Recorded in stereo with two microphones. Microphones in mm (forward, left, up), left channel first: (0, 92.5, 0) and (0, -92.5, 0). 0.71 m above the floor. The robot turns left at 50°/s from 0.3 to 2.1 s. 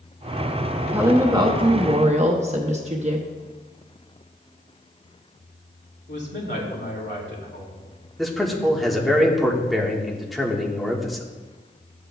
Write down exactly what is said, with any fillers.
"Tell him about the memorial," said Mister Dick. It was midnight when I arrived at home. This principle has a very important bearing in determining your emphasis.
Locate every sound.
0.9 s a woman speaking: 15° right, 0.9 m; by 3.3 s 70° right, 0.9 m
6.1 s a man speaking: 65° left (ahead or behind), 2 m
8.2 s a man speaking: centre (ahead or behind), 1.2 m